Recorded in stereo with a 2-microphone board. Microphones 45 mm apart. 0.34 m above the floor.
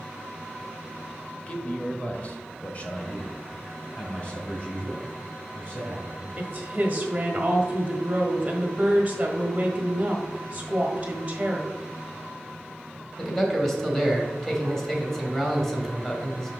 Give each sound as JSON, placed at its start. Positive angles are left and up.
{"t": 1.5, "sound": "a man speaking", "side_deg": 25, "distance_m": 0.9}
{"t": 6.4, "sound": "a woman speaking", "side_deg": -20, "distance_m": 1.1}
{"t": 13.2, "sound": "a man speaking", "side_deg": 10, "distance_m": 1.6}